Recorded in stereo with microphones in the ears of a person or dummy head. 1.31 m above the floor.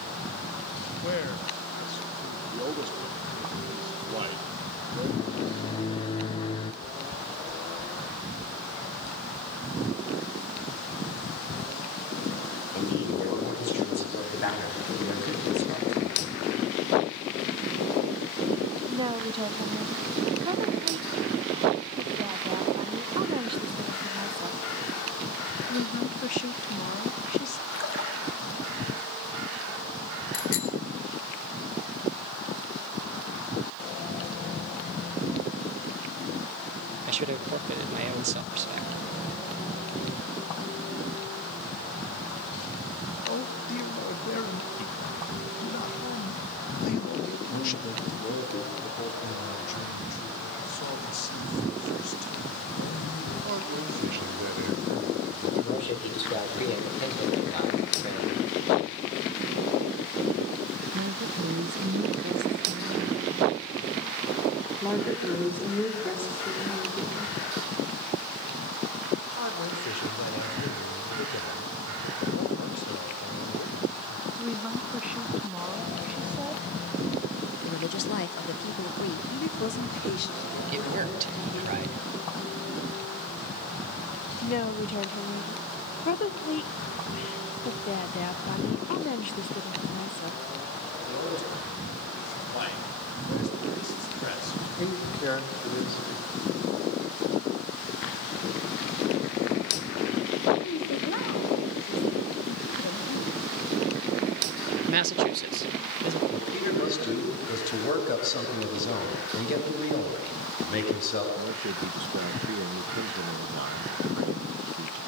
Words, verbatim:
Where? The oldest one is white. No, we don't have any. Come on, please. Yeah, Dad, I mean, I'll manage this little thing myself. We'll have her shoot tomorrow. She's... I should have forfeited my own self-respect. Oh, dear Lord, where am I? You're not home. Leila, you worship it. Saw the sea for the first time. What was usually that area? Worship you described being a temple of God. Margaret Rose and Ruth Presses for the Margaret. We hunt for shoot tomorrow, she said. The religious life of the people agreed. Edith wasn't patient. It worked, he cried. No, returned her lady. Probably... But Dad, Dad, Bonnie, I'll manage this little thing myself. Fine. Where's the priest's dress? Hey, Karen, it is. Massachusetts. Peter must do is to work up something of his own and get the real right. Make himself. What should be described here in the prison of the mind.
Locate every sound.
1.0 s a man speaking: 70° left (ahead or behind), 1.9 m
2.5 s a man speaking: 25° right (ahead or behind), 1.9 m
5.2 s a microwave: 25° left (ahead or behind), 0.7 m
6.8 s footsteps: 40° right (ahead or behind), 1.9 m; by 11.7 s 15° right (ahead or behind), 5 m
12.7 s a man speaking: 45° left (ahead or behind), 9.5 m
18.9 s a woman speaking: 35° right (ahead or behind), 1.6 m
25.7 s a woman speaking: 45° left (ahead or behind), 3 m
27.7 s a splash: 60° left (ahead or behind), 6.5 m
30.3 s a bicycle bell: 80° left, 3.5 m
37.0 s a man speaking: 40° right (ahead or behind), 1.6 m
43.2 s a man speaking: 55° left (ahead or behind), 2.5 m
47.5 s a man speaking: 40° left (ahead or behind), 4.5 m
49.2 s a man speaking: 90° left, 5.5 m
53.4 s a man speaking: 60° right (ahead or behind), 2.5 m
55.6 s a man speaking: 35° left (ahead or behind), 4 m
60.9 s a woman speaking: 60° right (ahead or behind), 1.1 m
64.8 s a woman speaking: 10° left (ahead or behind), 4 m
69.4 s a man speaking: 70° left (ahead or behind), 6 m
74.4 s a woman speaking: 10° right (ahead or behind), 2 m
77.7 s a woman speaking: 65° left (ahead or behind), 1.1 m
79.3 s a woman speaking: 65° left (ahead or behind), 3.5 m
80.7 s a man speaking: 45° right (ahead or behind), 4.5 m
84.4 s a woman speaking: 35° left (ahead or behind), 0.8 m
91.1 s a man speaking: 85° left, 8 m
94.8 s a man speaking: 20° left (ahead or behind), 4.5 m
100.6 s a woman speaking: 65° left (ahead or behind), 3 m
104.9 s a woman speaking: 50° right (ahead or behind), 1.0 m
106.3 s a man speaking: 50° left (ahead or behind), 10 m
111.3 s a man speaking: 75° right (ahead or behind), 1.3 m